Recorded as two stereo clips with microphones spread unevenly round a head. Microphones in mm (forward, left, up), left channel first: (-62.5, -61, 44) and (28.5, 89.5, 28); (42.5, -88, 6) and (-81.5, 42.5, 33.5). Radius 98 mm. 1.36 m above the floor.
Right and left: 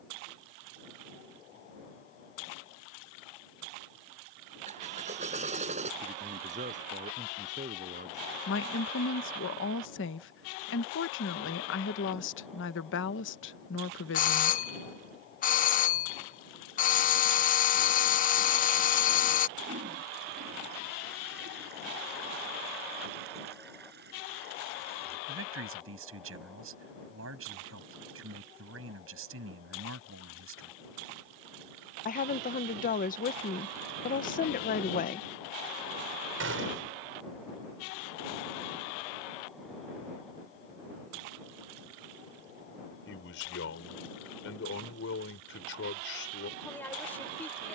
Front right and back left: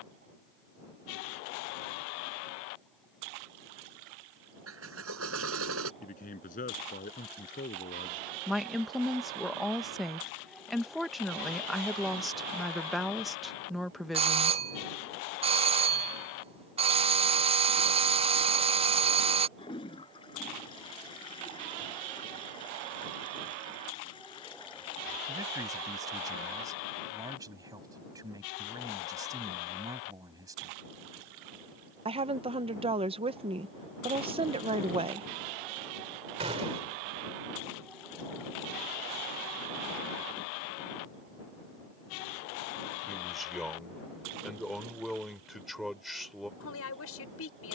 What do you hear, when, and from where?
4.7 s a drill: 110° left
6.0 s a man speaking: 5° left
8.5 s a woman speaking: 135° right
14.1 s a doorbell: 165° right
19.6 s a toilet flushing: 20° left
25.3 s a man speaking: 60° left
32.0 s a woman speaking: 165° right
36.4 s a gunshot: 70° left
43.1 s a man speaking: 140° right
46.6 s a woman speaking: 40° right